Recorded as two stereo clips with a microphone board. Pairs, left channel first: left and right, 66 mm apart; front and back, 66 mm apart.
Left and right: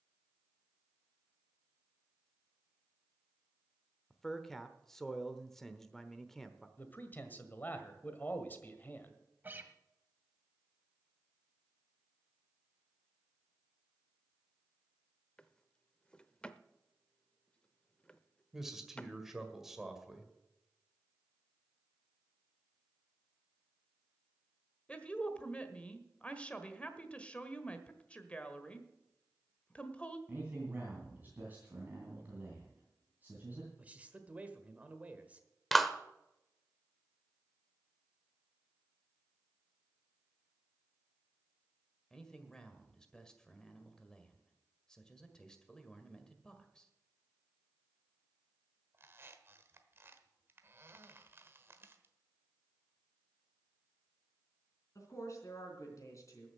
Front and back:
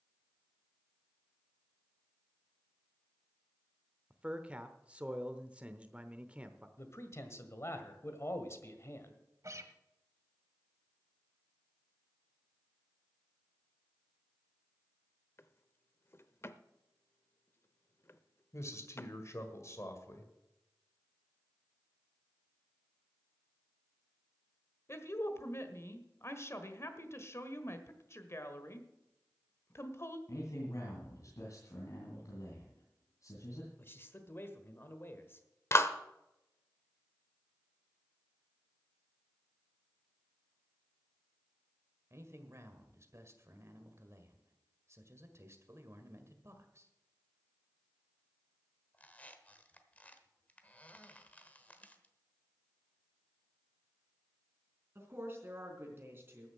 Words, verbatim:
Fur-capped, soiled, and singed by many campfires. The pretense of the latter would always be at hand. Missus Teeter chuckled softly. If you will permit me, I shall be happy to show you my picture gallery. Composed. Anything round is best for an animal to lay in, such as it. But she slipped away from him unawares. Anything round is best for an animal to lay in, such as a tastefully ornamented box. Of course, there are good days too.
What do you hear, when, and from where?
4.1 s a man speaking: 165° left, 0.8 m
6.8 s a man speaking: 35° left, 1.6 m
9.4 s a guitar: 145° right, 1.1 m
15.4 s a drawer: 20° left, 0.6 m
18.5 s a man speaking: 10° right, 1.8 m
24.9 s a woman speaking: 25° left, 1.3 m
30.3 s a man speaking: 30° right, 2.5 m
33.8 s a man speaking: 35° right, 1.5 m
35.7 s a clap: 5° left, 0.9 m
42.1 s a man speaking: 165° left, 1.7 m
48.9 s a squeak: 60° right, 1.1 m
55.0 s a woman speaking: 125° left, 4 m